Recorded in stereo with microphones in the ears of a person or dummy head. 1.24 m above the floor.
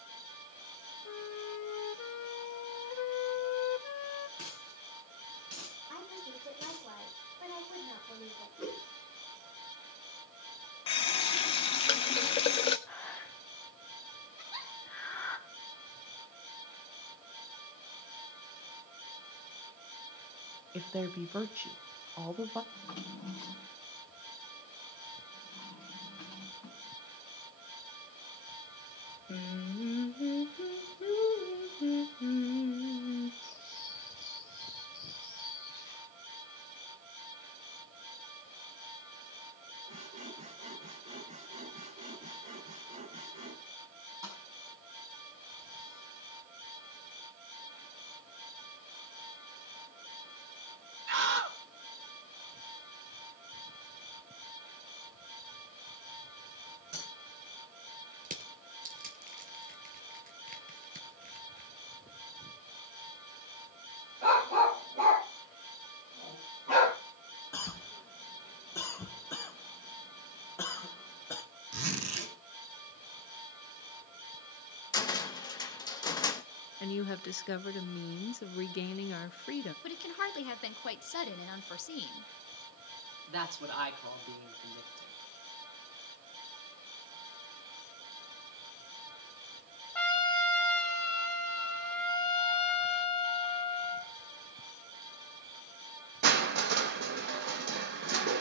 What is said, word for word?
I perceived it likewise, but I would not believe it. If there be virtue, all the vi- And you have discovered a means of regaining our freedom. But it can hardly have been quite sudden and unforeseen. That's what I call being vindictive.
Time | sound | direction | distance
1.1 | a flute | 70° left (ahead or behind) | 0.5 m
4.4 | a dropped coin | 35° right (ahead or behind) | 6 m
5.9 | a woman speaking | 30° right (ahead or behind) | 9 m
8.6 | a whoosh | 15° right (ahead or behind) | 7 m
10.9 | a running tap | 35° left (ahead or behind) | 0.6 m
12.9 | breathing | 10° left (ahead or behind) | 1.3 m
14.4 | a giggle | 20° right (ahead or behind) | 5.5 m
20.7 | a woman speaking | 10° right (ahead or behind) | 1.1 m
22.7 | a drawer | 25° left (ahead or behind) | 3.5 m
29.3 | singing | 30° left (ahead or behind) | 1.5 m
33.4 | cutlery clinking | 45° right (ahead or behind) | 9.5 m
39.9 | sawing | 30° right (ahead or behind) | 1.4 m
44.2 | a thud | 10° right (ahead or behind) | 5.5 m
51.1 | a scream | 65° right (ahead or behind) | 1.9 m
56.9 | breaking glass | 45° right (ahead or behind) | 8 m
58.2 | crushing | 40° right (ahead or behind) | 1.3 m
64.2 | a dog barking | 35° right (ahead or behind) | 7 m
67.5 | a cough | 15° left (ahead or behind) | 1.3 m
71.7 | a zipper | 85° right | 3 m
74.9 | a cupboard door | 20° left (ahead or behind) | 0.7 m
76.8 | a woman speaking | 45° left (ahead or behind) | 0.5 m
79.8 | a woman speaking | 60° left (ahead or behind) | 1.0 m
83.3 | a man speaking | 75° right (ahead or behind) | 2.5 m
90.0 | a trumpet | 10° left (ahead or behind) | 2 m
96.2 | crushing | 50° right (ahead or behind) | 0.9 m